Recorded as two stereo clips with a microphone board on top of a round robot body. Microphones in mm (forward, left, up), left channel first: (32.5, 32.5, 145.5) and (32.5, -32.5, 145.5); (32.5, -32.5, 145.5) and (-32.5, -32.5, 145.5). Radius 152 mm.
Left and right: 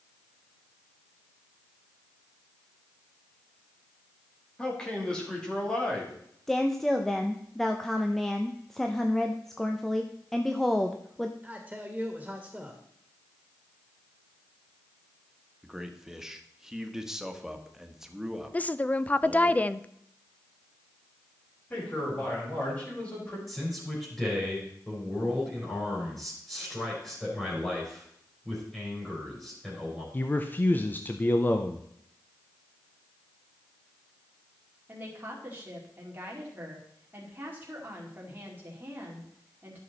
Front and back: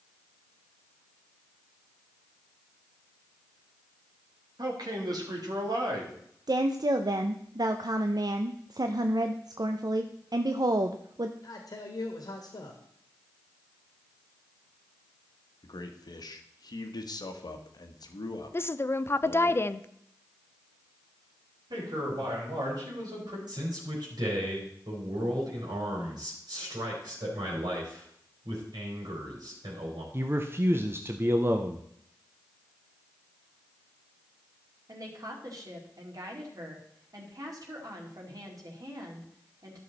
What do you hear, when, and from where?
4.6 s a man speaking: 170° left, 2.5 m
6.5 s a woman speaking: 175° left, 0.6 m
11.4 s a man speaking: 10° right, 1.6 m
15.6 s a man speaking: 5° right, 1.3 m
18.5 s a woman speaking: 30° left, 0.6 m
21.7 s a man speaking: 155° left, 4.5 m
23.5 s a man speaking: 175° left, 4 m
30.1 s a man speaking: 140° left, 0.8 m
34.9 s a woman speaking: 150° right, 2.5 m